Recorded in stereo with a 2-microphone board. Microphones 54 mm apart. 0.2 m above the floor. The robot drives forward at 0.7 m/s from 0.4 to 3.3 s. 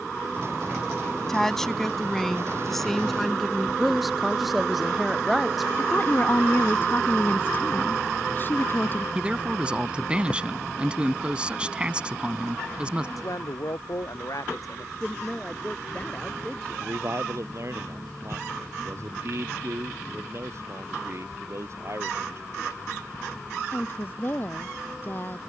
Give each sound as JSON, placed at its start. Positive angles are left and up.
{"t": 1.3, "sound": "a woman speaking", "side_deg": 10}
{"t": 3.8, "sound": "a woman speaking", "side_deg": -5}
{"t": 5.8, "sound": "a woman speaking", "side_deg": 35}
{"t": 9.2, "sound": "a man speaking", "side_deg": -20}
{"t": 13.2, "sound": "a man speaking", "side_deg": 80}
{"t": 15.0, "sound": "a woman speaking", "side_deg": 15}
{"t": 16.8, "sound": "a man speaking", "side_deg": -55}
{"t": 23.7, "sound": "a woman speaking", "side_deg": 35}